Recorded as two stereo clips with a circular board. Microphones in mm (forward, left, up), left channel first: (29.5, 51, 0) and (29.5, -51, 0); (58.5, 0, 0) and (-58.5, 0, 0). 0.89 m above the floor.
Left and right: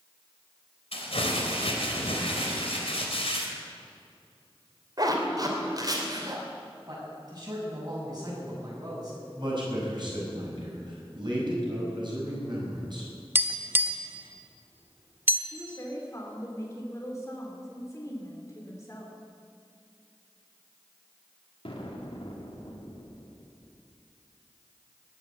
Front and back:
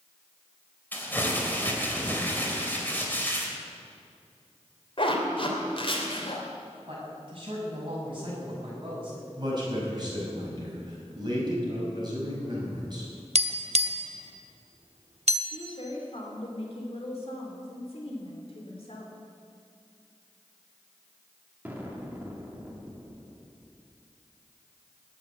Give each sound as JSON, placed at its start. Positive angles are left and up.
{"t": 0.9, "sound": "crumpling", "azimuth_deg": 75, "distance_m": 3.0}
{"t": 5.0, "sound": "a zipper", "azimuth_deg": -40, "distance_m": 3.0}
{"t": 6.9, "sound": "a man speaking", "azimuth_deg": -135, "distance_m": 6.5}
{"t": 9.4, "sound": "a man speaking", "azimuth_deg": -130, "distance_m": 6.0}
{"t": 13.3, "sound": "tapping", "azimuth_deg": -155, "distance_m": 1.1}
{"t": 15.5, "sound": "a woman speaking", "azimuth_deg": 30, "distance_m": 3.0}
{"t": 21.6, "sound": "an explosion", "azimuth_deg": 105, "distance_m": 2.0}